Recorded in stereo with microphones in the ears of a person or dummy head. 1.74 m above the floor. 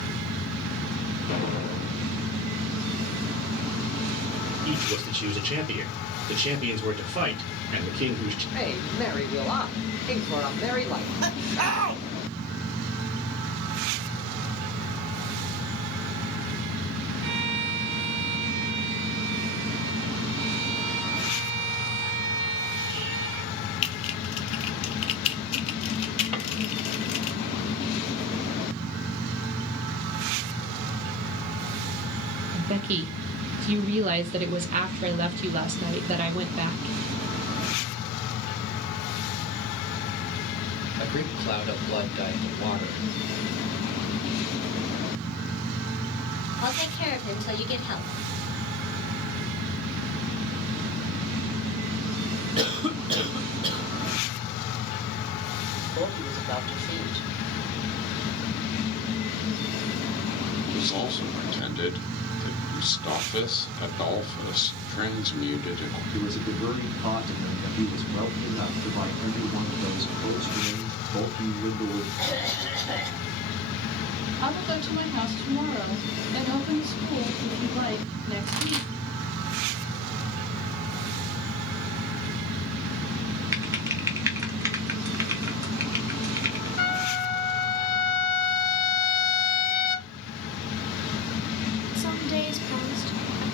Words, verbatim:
Each was to choose a champion. The champions were to fight, and the king whose... Hey, merry will I. King for a merry life. Ow! Becky, do you realize that it was after I left you last night that I went back? A great cloud of blood dyed the water. I'll take care of him until you get help. Thought he was about to faint. It was also pretended Gustavus Adolphus transmuted it. It was a diverting continent, and he was wealthy enough to buy every one of those close-range, bulky window. I will go to my house tomorrow and open the school, if you like, next week.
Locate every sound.
1.3 s an explosion: 40° left (ahead or behind), 1.2 m
4.7 s a man speaking: 30° right (ahead or behind), 1.2 m
8.5 s a man speaking: 5° left (ahead or behind), 0.9 m
10.9 s laughter: 80° right, 0.9 m
17.2 s a violin: 60° right (ahead or behind), 1.1 m
23.8 s typing on a keyboard: 30° left (ahead or behind), 0.6 m
26.3 s a drawer: centre (ahead or behind), 2.5 m
32.5 s a woman speaking: 40° right (ahead or behind), 0.6 m
41.0 s a man speaking: 45° left (ahead or behind), 1.4 m
46.6 s a woman speaking: 40° left (ahead or behind), 1.4 m
52.6 s a cough: 30° right (ahead or behind), 1.5 m
55.8 s a woman speaking: 15° left (ahead or behind), 2 m
60.6 s a man speaking: 20° left (ahead or behind), 1.3 m
66.1 s a man speaking: 25° right (ahead or behind), 1.7 m
72.2 s a cough: 5° left (ahead or behind), 1.6 m
74.4 s a woman speaking: 30° right (ahead or behind), 1.6 m
78.4 s a pop: 60° right (ahead or behind), 0.8 m
83.5 s typing on a keyboard: 10° right (ahead or behind), 0.6 m
86.8 s a trumpet: 35° left (ahead or behind), 2 m
92.0 s a woman speaking: 50° left (ahead or behind), 0.8 m